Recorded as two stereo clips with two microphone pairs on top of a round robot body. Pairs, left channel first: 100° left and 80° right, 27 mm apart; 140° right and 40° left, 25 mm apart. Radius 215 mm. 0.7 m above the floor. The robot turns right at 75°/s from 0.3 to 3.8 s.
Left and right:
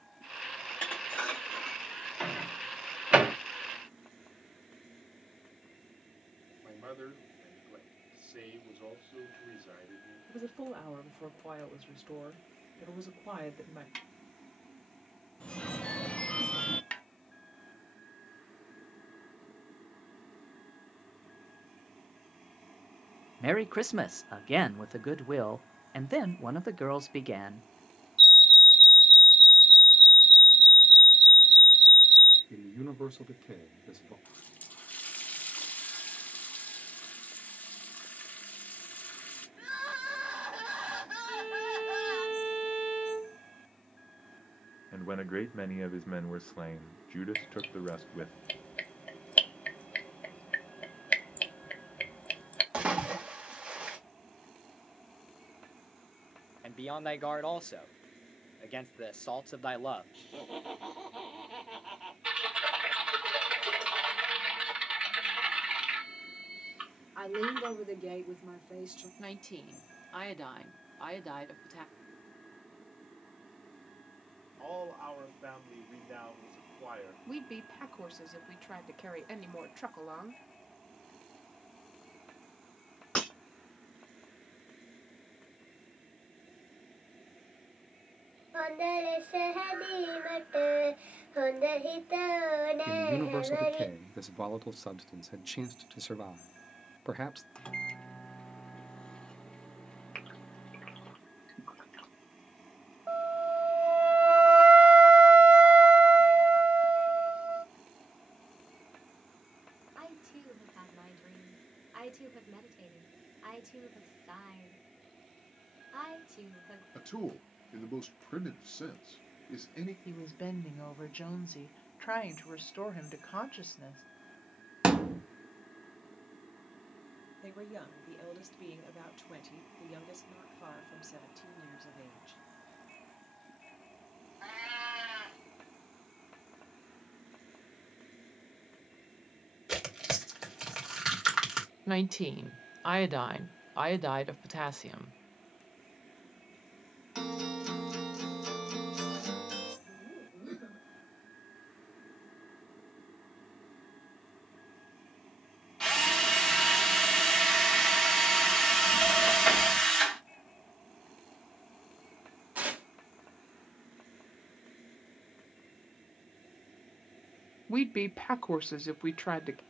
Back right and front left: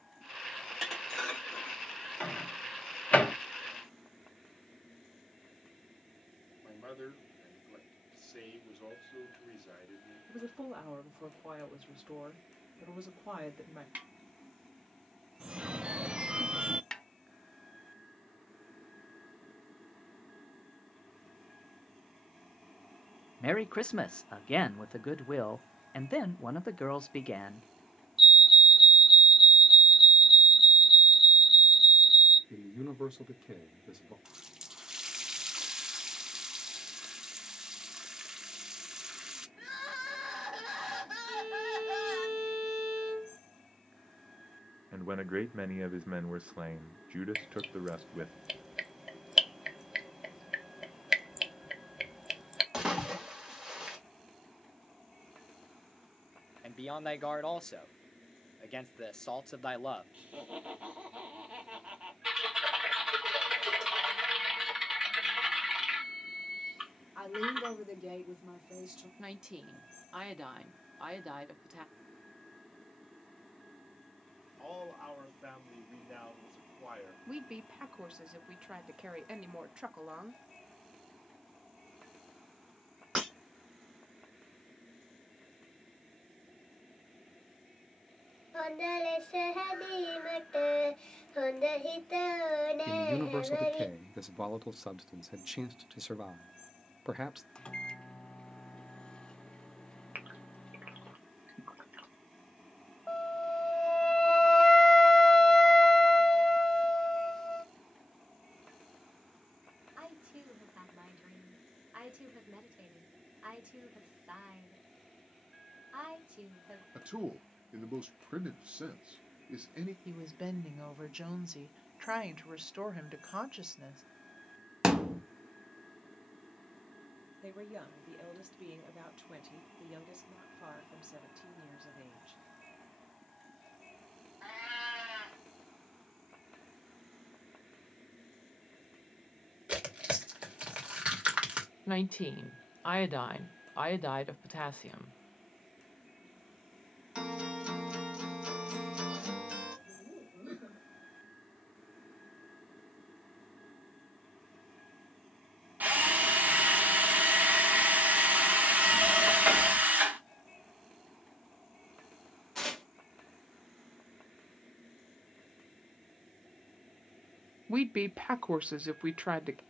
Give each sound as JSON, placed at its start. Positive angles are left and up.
{"t": 0.7, "sound": "dishes clattering", "azimuth_deg": 110, "distance_m": 1.8}
{"t": 2.2, "sound": "a microwave", "azimuth_deg": 175, "distance_m": 1.5}
{"t": 6.6, "sound": "a man speaking", "azimuth_deg": -55, "distance_m": 2.0}
{"t": 10.3, "sound": "a woman speaking", "azimuth_deg": -15, "distance_m": 2.5}
{"t": 13.9, "sound": "a snare drum", "azimuth_deg": 25, "distance_m": 1.6}
{"t": 15.4, "sound": "a phone ringing", "azimuth_deg": 65, "distance_m": 0.6}
{"t": 16.9, "sound": "a snare drum", "azimuth_deg": 150, "distance_m": 0.7}
{"t": 23.4, "sound": "a man speaking", "azimuth_deg": -135, "distance_m": 0.6}
{"t": 28.2, "sound": "a fire alarm", "azimuth_deg": -35, "distance_m": 1.8}
{"t": 32.5, "sound": "a man speaking", "azimuth_deg": -25, "distance_m": 1.1}
{"t": 34.2, "sound": "a running tap", "azimuth_deg": 105, "distance_m": 0.5}
{"t": 39.6, "sound": "crying", "azimuth_deg": -35, "distance_m": 2.0}
{"t": 41.3, "sound": "a violin", "azimuth_deg": -35, "distance_m": 2.0}
{"t": 44.9, "sound": "a man speaking", "azimuth_deg": 45, "distance_m": 0.5}
{"t": 47.4, "sound": "dripping", "azimuth_deg": 105, "distance_m": 1.0}
{"t": 52.7, "sound": "a splash", "azimuth_deg": -30, "distance_m": 1.7}
{"t": 56.6, "sound": "a man speaking", "azimuth_deg": 155, "distance_m": 0.6}
{"t": 60.1, "sound": "laughter", "azimuth_deg": 5, "distance_m": 1.9}
{"t": 62.2, "sound": "typing on a keyboard", "azimuth_deg": -25, "distance_m": 1.9}
{"t": 67.2, "sound": "a woman speaking", "azimuth_deg": -15, "distance_m": 2.0}
{"t": 69.2, "sound": "a woman speaking", "azimuth_deg": 25, "distance_m": 1.1}
{"t": 74.6, "sound": "a man speaking", "azimuth_deg": -35, "distance_m": 1.8}
{"t": 77.3, "sound": "a woman speaking", "azimuth_deg": -10, "distance_m": 1.1}
{"t": 83.2, "sound": "breaking glass", "azimuth_deg": 105, "distance_m": 0.5}
{"t": 88.5, "sound": "singing", "azimuth_deg": -75, "distance_m": 1.7}
{"t": 92.9, "sound": "a man speaking", "azimuth_deg": -15, "distance_m": 0.7}
{"t": 97.5, "sound": "a microwave", "azimuth_deg": 165, "distance_m": 0.6}
{"t": 100.2, "sound": "a gasp", "azimuth_deg": 40, "distance_m": 1.1}
{"t": 103.1, "sound": "a flute", "azimuth_deg": -70, "distance_m": 0.8}
{"t": 110.0, "sound": "a woman speaking", "azimuth_deg": -10, "distance_m": 2.0}
{"t": 117.0, "sound": "a man speaking", "azimuth_deg": 40, "distance_m": 0.8}
{"t": 120.0, "sound": "a woman speaking", "azimuth_deg": 95, "distance_m": 0.8}
{"t": 124.8, "sound": "a thud", "azimuth_deg": -20, "distance_m": 0.6}
{"t": 127.4, "sound": "a woman speaking", "azimuth_deg": 5, "distance_m": 1.4}
{"t": 134.4, "sound": "a cat meowing", "azimuth_deg": -20, "distance_m": 2.5}
{"t": 139.7, "sound": "tearing paper", "azimuth_deg": -5, "distance_m": 2.0}
{"t": 141.9, "sound": "a woman speaking", "azimuth_deg": -140, "distance_m": 0.7}
{"t": 147.2, "sound": "a guitar", "azimuth_deg": -5, "distance_m": 1.8}
{"t": 149.9, "sound": "laughter", "azimuth_deg": 10, "distance_m": 2.0}
{"t": 155.8, "sound": "a drill", "azimuth_deg": 25, "distance_m": 0.9}
{"t": 162.6, "sound": "tearing paper", "azimuth_deg": -65, "distance_m": 0.8}
{"t": 167.7, "sound": "a woman speaking", "azimuth_deg": 60, "distance_m": 0.7}